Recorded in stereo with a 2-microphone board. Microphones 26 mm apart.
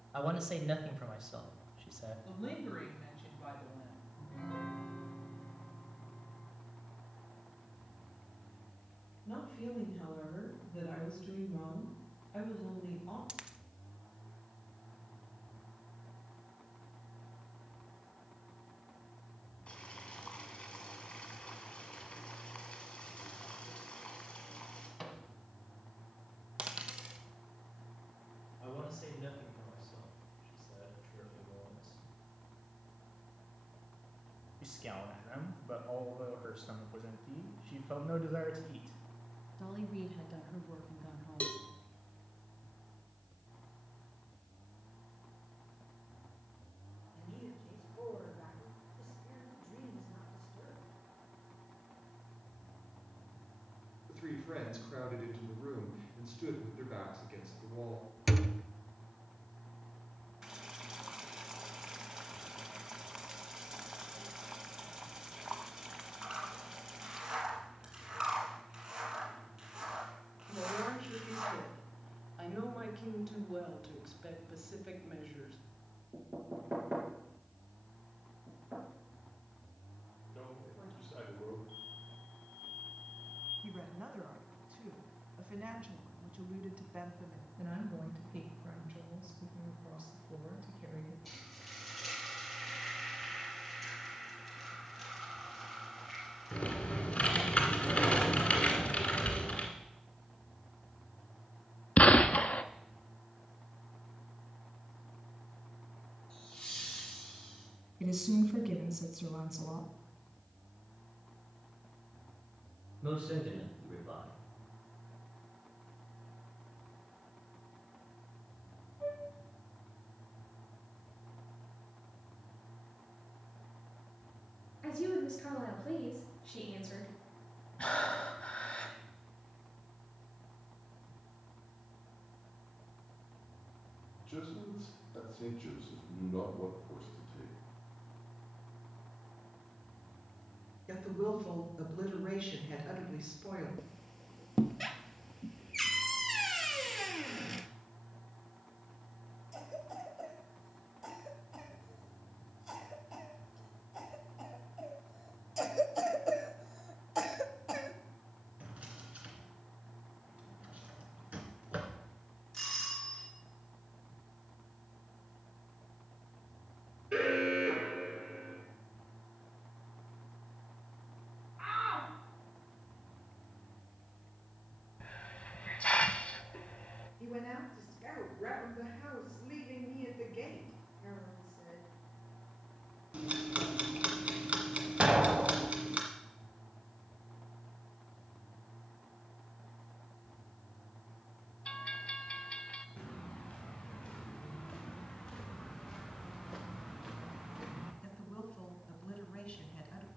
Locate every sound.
0.1 s a man speaking: 25° right (ahead or behind), 1.5 m
2.2 s a woman speaking: 20° left (ahead or behind), 4.5 m
4.2 s a piano: 45° left (ahead or behind), 2 m
9.2 s a woman speaking: 40° left (ahead or behind), 7 m
13.3 s a dropped coin: 40° right (ahead or behind), 0.5 m
19.7 s boiling: 50° left (ahead or behind), 2 m
25.0 s a microwave: 5° left (ahead or behind), 1.4 m
26.6 s a dropped coin: 50° right (ahead or behind), 1.2 m
28.6 s a man speaking: 10° left (ahead or behind), 6.5 m
34.6 s a man speaking: 25° right (ahead or behind), 1.2 m
39.6 s a woman speaking: 10° left (ahead or behind), 1.7 m
41.4 s a cowbell: 65° left (ahead or behind), 1.1 m
47.1 s a man speaking: 15° left (ahead or behind), 7 m
54.1 s a woman speaking: 45° right (ahead or behind), 4.5 m
58.3 s a thud: 5° right (ahead or behind), 0.6 m
60.4 s boiling: 25° right (ahead or behind), 1.2 m
66.2 s a zipper: 30° right (ahead or behind), 4.5 m
70.5 s a woman speaking: 10° right (ahead or behind), 1.7 m
76.1 s knocking: 70° right (ahead or behind), 4 m
80.3 s a man speaking: 10° left (ahead or behind), 7 m
81.7 s an explosion: 5° left (ahead or behind), 3 m
83.6 s a woman speaking: 60° right (ahead or behind), 1.8 m
87.6 s a woman speaking: 75° right (ahead or behind), 4 m
91.2 s frying: centre (ahead or behind), 4 m
96.5 s typing on a keyboard: 55° left (ahead or behind), 1.9 m
102.0 s a gunshot: 80° left, 0.7 m
106.3 s laughter: 30° left (ahead or behind), 5.5 m
108.0 s a woman speaking: 15° right (ahead or behind), 2.5 m
113.0 s a man speaking: 60° right (ahead or behind), 3 m
119.0 s a flute: 40° left (ahead or behind), 7.5 m
124.8 s a woman speaking: 25° left (ahead or behind), 5 m
127.8 s breathing: 50° left (ahead or behind), 1.7 m
134.2 s a man speaking: 25° left (ahead or behind), 6.5 m
140.9 s a woman speaking: 40° right (ahead or behind), 3.5 m
143.8 s a squeak: 5° left (ahead or behind), 0.6 m
149.5 s a cough: 20° right (ahead or behind), 1.3 m
155.6 s a cough: 15° right (ahead or behind), 0.9 m
158.6 s a drawer: 70° right (ahead or behind), 2 m
162.5 s a doorbell: 15° left (ahead or behind), 4.5 m
167.1 s an alarm: 45° right (ahead or behind), 4 m
171.6 s a shout: 30° right (ahead or behind), 3 m
175.0 s a hiss: 60° left (ahead or behind), 0.5 m
177.2 s a woman speaking: 15° left (ahead or behind), 7 m
183.1 s ticking: 60° right (ahead or behind), 1.7 m
185.0 s an explosion: 40° right (ahead or behind), 0.7 m
191.7 s a bell: 55° left (ahead or behind), 0.7 m
193.0 s footsteps: 55° left (ahead or behind), 4.5 m; by 197.9 s 25° right (ahead or behind), 3 m
198.0 s a woman speaking: 50° left (ahead or behind), 2.5 m